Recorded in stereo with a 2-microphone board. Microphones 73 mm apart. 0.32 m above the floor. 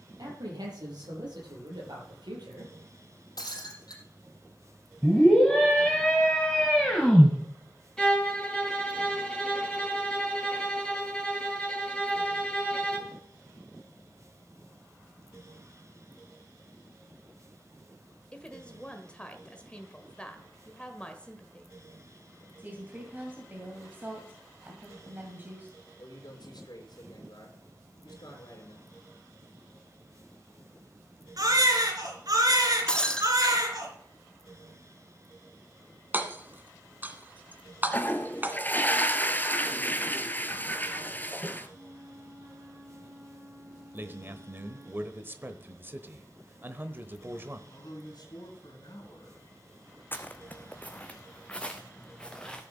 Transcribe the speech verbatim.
apprehensive solicitude about the future. If it is one type as painful as that, you have my sympathy. It's easy treatment if they order with salt, pepper, and lemon juice. Well, you don't see straight, so you are. Just gone right enough. Late in the afternoon, word of it spread through the city, and hundreds of bourgeois.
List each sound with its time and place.
0.2 s a man speaking: 70° right (ahead or behind), 8 m; by 2.7 s 75° right (ahead or behind), 7 m
3.4 s breaking glass: 65° left (ahead or behind), 3.5 m
5.0 s a scream: 10° left (ahead or behind), 1.9 m
8.0 s a violin: 10° left (ahead or behind), 4.5 m
18.3 s a woman speaking: 15° left (ahead or behind), 1.5 m
22.6 s a woman speaking: 25° right (ahead or behind), 2.5 m
26.0 s a man speaking: 70° left (ahead or behind), 4 m
31.4 s a baby crying: 60° right (ahead or behind), 3.5 m
32.9 s breaking glass: 10° left (ahead or behind), 2 m
36.1 s hammering: 25° right (ahead or behind), 1.7 m
37.9 s a toilet flushing: 25° left (ahead or behind), 1.2 m
41.7 s a flute: 40° right (ahead or behind), 6 m
43.9 s a man speaking: 30° right (ahead or behind), 1.0 m
47.7 s a man speaking: 70° left (ahead or behind), 4 m
50.1 s footsteps: 30° left (ahead or behind), 1.3 m; by 52.6 s 10° left (ahead or behind), 2.5 m